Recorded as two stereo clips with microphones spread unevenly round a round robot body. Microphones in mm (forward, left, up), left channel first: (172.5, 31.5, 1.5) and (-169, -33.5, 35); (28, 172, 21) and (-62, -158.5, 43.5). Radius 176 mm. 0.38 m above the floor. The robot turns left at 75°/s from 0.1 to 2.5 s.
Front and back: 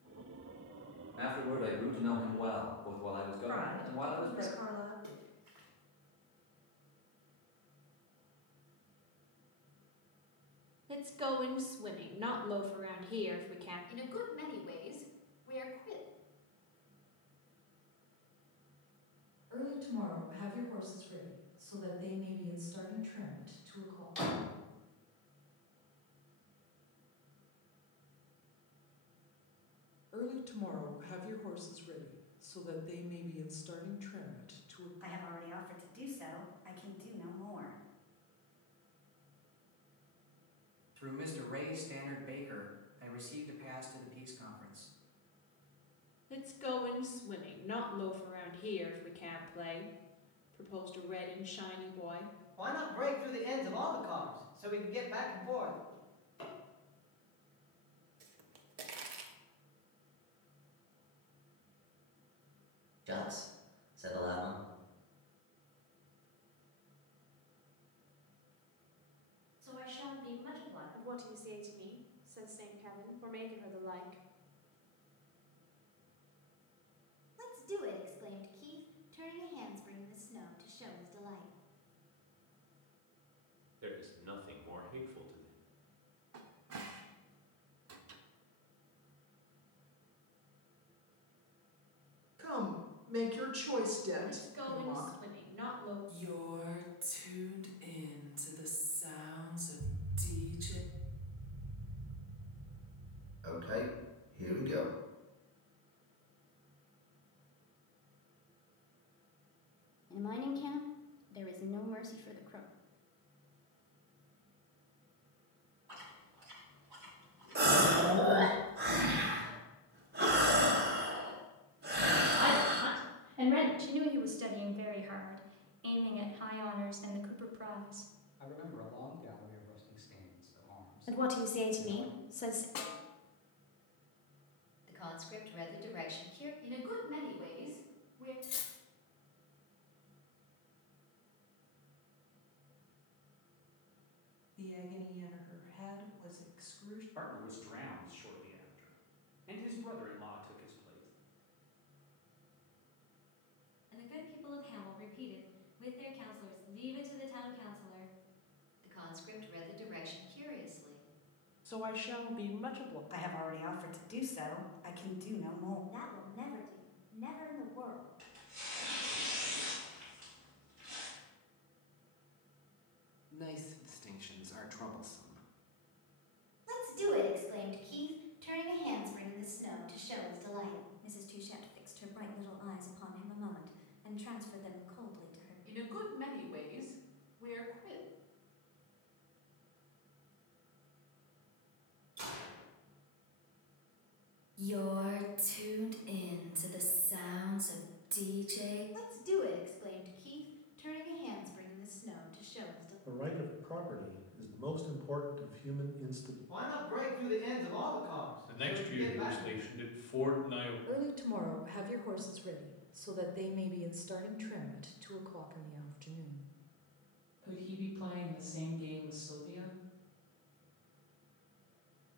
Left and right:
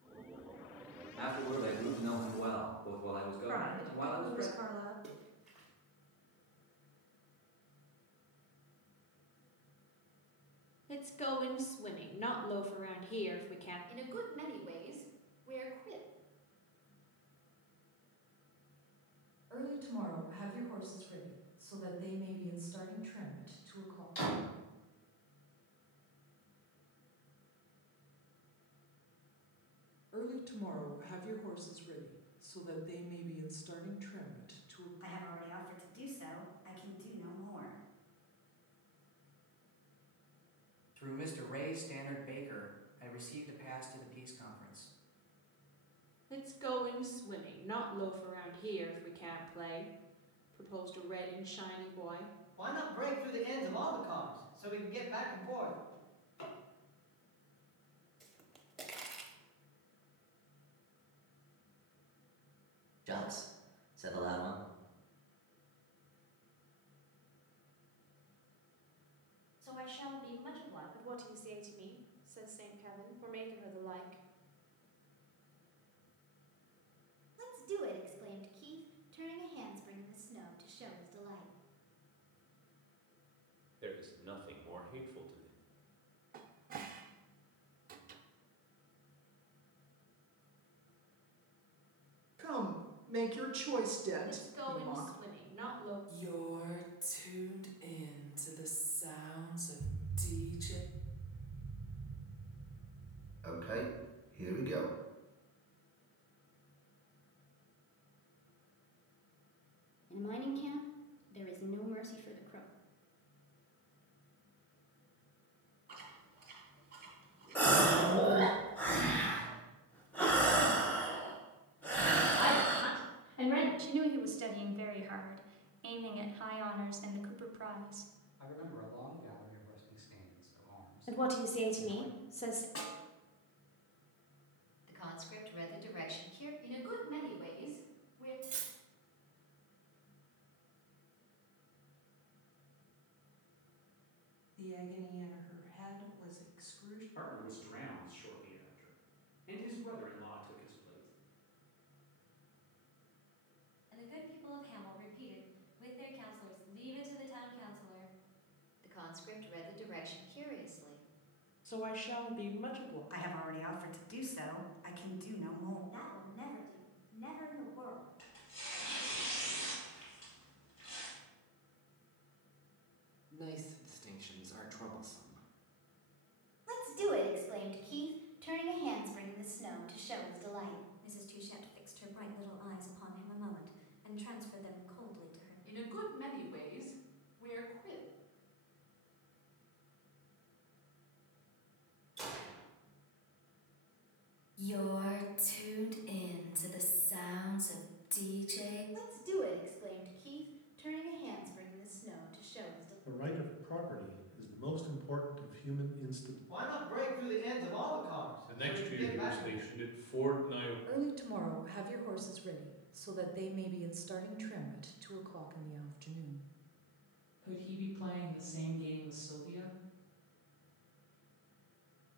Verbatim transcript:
Afterward, I grew to know him well, both while I was gone right. and while I was present. Carlisle. Let's go in swimming, not loaf around here if we can. In a good many ways, we're quit. Early tomorrow, have your horses ready, so that they may be in starting trim at two o'clock. Early tomorrow, have your horses ready, so that they may be in starting trim at two o'clock. I have already offered to do so. I can do no more. Through Mister Ray Stannard Baker, I received a pass to the peace conference. Let's go in swimming, not loaf around here if we can't play, proposed a red and shiny boy. Why not break through the ends of all the cars, so we can get back and forth? Jumps, said the loud one. So I shall be multiplied. And what do you say to me? Says Saint Kevin. We're making her the like. Let's do it, exclaimed Keith, turning a handspring in the snow to show his delight. There is nothing more hateful to me. Come, make your choice, Dent. Let's go in swimming, not low. You're tuned in to the sounds of D J. Okay, here we go. In a mining camp, there is no mercy for the crook. And Wrench knew he was studying very hard, aiming at high honors and the Cooper Prize. I remember a long gallery of rusting stains of arms. And what do you say to me? Says... The conscript read the direction here. In a good many ways, we're... The agony in her head was excruciating. Bartlett was drowned shortly after, and his brother-in-law took his place. And the good people of Hamel repeated, with their counselors, leave it to the town councillor. The conscript read the direction curiously. So I shall be much obliged. I have already offered to do so. I can do no more. That will never do. Never in the world. Nice distinctions are troublesome. Let's do it, exclaimed Keith, turning a handspring in the snow to show his delight. Missus Touchette fixed her bright little eyes upon him a moment, and transferred them coldly to her. In a good many ways, we're quit. You're tuned in to the sounds of D J. Let's do it, exclaimed Keith, turning a handspring in the snow to show his delight. The right of property is the most important of human instinct. Why not break through the ends of all the cars? The next year he was stationed at Fort Niagara. Early tomorrow, have your horses ready, so that they may be in starting trim at two o'clock in the afternoon. Could he be playing the same game with Sylvia?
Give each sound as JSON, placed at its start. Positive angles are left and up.
{"t": 1.2, "sound": "a man speaking", "azimuth_deg": 155, "distance_m": 1.4}
{"t": 3.5, "sound": "a woman speaking", "azimuth_deg": -160, "distance_m": 1.1}
{"t": 5.0, "sound": "a splash", "azimuth_deg": 165, "distance_m": 2.0}
{"t": 10.9, "sound": "a woman speaking", "azimuth_deg": 120, "distance_m": 0.8}
{"t": 13.9, "sound": "a woman speaking", "azimuth_deg": -35, "distance_m": 1.2}
{"t": 19.5, "sound": "a woman speaking", "azimuth_deg": 160, "distance_m": 2.5}
{"t": 24.1, "sound": "a door slam", "azimuth_deg": 100, "distance_m": 3.0}
{"t": 30.1, "sound": "a woman speaking", "azimuth_deg": 55, "distance_m": 1.1}
{"t": 35.0, "sound": "a woman speaking", "azimuth_deg": 105, "distance_m": 2.5}
{"t": 41.0, "sound": "a man speaking", "azimuth_deg": 135, "distance_m": 1.7}
{"t": 46.3, "sound": "a woman speaking", "azimuth_deg": 15, "distance_m": 1.1}
{"t": 52.6, "sound": "a man speaking", "azimuth_deg": 105, "distance_m": 3.0}
{"t": 55.9, "sound": "a drawer", "azimuth_deg": 85, "distance_m": 2.5}
{"t": 58.2, "sound": "a pop", "azimuth_deg": 165, "distance_m": 0.7}
{"t": 63.1, "sound": "a man speaking", "azimuth_deg": -145, "distance_m": 1.3}
{"t": 69.6, "sound": "a woman speaking", "azimuth_deg": 145, "distance_m": 2.5}
{"t": 70.9, "sound": "a woman speaking", "azimuth_deg": -145, "distance_m": 0.8}
{"t": 77.4, "sound": "a woman speaking", "azimuth_deg": -85, "distance_m": 1.2}
{"t": 83.8, "sound": "a man speaking", "azimuth_deg": 180, "distance_m": 1.3}
{"t": 86.3, "sound": "a cupboard door", "azimuth_deg": -160, "distance_m": 0.5}
{"t": 92.4, "sound": "a woman speaking", "azimuth_deg": -140, "distance_m": 1.4}
{"t": 94.2, "sound": "a woman speaking", "azimuth_deg": -170, "distance_m": 1.5}
{"t": 96.1, "sound": "a woman speaking", "azimuth_deg": 145, "distance_m": 1.8}
{"t": 99.8, "sound": "an explosion", "azimuth_deg": -160, "distance_m": 1.3}
{"t": 103.4, "sound": "a man speaking", "azimuth_deg": -170, "distance_m": 2.5}
{"t": 110.1, "sound": "a woman speaking", "azimuth_deg": 55, "distance_m": 0.8}
{"t": 115.9, "sound": "chewing", "azimuth_deg": -170, "distance_m": 1.8}
{"t": 117.5, "sound": "a gasp", "azimuth_deg": 150, "distance_m": 0.9}
{"t": 122.3, "sound": "a woman speaking", "azimuth_deg": 120, "distance_m": 2.0}
{"t": 123.8, "sound": "a woman speaking", "azimuth_deg": -130, "distance_m": 0.9}
{"t": 128.4, "sound": "a man speaking", "azimuth_deg": 65, "distance_m": 1.8}
{"t": 131.1, "sound": "a woman speaking", "azimuth_deg": 35, "distance_m": 0.9}
{"t": 132.8, "sound": "a snare drum", "azimuth_deg": 30, "distance_m": 1.2}
{"t": 134.9, "sound": "a woman speaking", "azimuth_deg": 90, "distance_m": 1.7}
{"t": 136.6, "sound": "a woman speaking", "azimuth_deg": 135, "distance_m": 2.0}
{"t": 138.4, "sound": "cutlery clinking", "azimuth_deg": -35, "distance_m": 0.9}
{"t": 144.6, "sound": "a woman speaking", "azimuth_deg": 70, "distance_m": 2.5}
{"t": 147.2, "sound": "a man speaking", "azimuth_deg": 105, "distance_m": 1.4}
{"t": 153.9, "sound": "a woman speaking", "azimuth_deg": 80, "distance_m": 3.0}
{"t": 158.8, "sound": "a woman speaking", "azimuth_deg": 150, "distance_m": 1.5}
{"t": 161.7, "sound": "a woman speaking", "azimuth_deg": 75, "distance_m": 0.9}
{"t": 163.1, "sound": "a woman speaking", "azimuth_deg": 75, "distance_m": 1.2}
{"t": 165.9, "sound": "a woman speaking", "azimuth_deg": 75, "distance_m": 1.1}
{"t": 168.2, "sound": "tearing paper", "azimuth_deg": 125, "distance_m": 3.0}
{"t": 173.3, "sound": "a man speaking", "azimuth_deg": 15, "distance_m": 0.9}
{"t": 176.7, "sound": "a woman speaking", "azimuth_deg": 165, "distance_m": 2.5}
{"t": 181.0, "sound": "a woman speaking", "azimuth_deg": 55, "distance_m": 1.5}
{"t": 185.7, "sound": "a woman speaking", "azimuth_deg": 120, "distance_m": 2.0}
{"t": 192.2, "sound": "a gunshot", "azimuth_deg": 160, "distance_m": 1.2}
{"t": 194.6, "sound": "a woman speaking", "azimuth_deg": 130, "distance_m": 1.5}
{"t": 198.9, "sound": "a woman speaking", "azimuth_deg": 10, "distance_m": 1.5}
{"t": 203.1, "sound": "a man speaking", "azimuth_deg": 105, "distance_m": 1.2}
{"t": 206.5, "sound": "a man speaking", "azimuth_deg": 95, "distance_m": 3.0}
{"t": 208.5, "sound": "a man speaking", "azimuth_deg": 35, "distance_m": 1.3}
{"t": 210.9, "sound": "a woman speaking", "azimuth_deg": -125, "distance_m": 0.8}
{"t": 217.4, "sound": "a woman speaking", "azimuth_deg": 125, "distance_m": 2.5}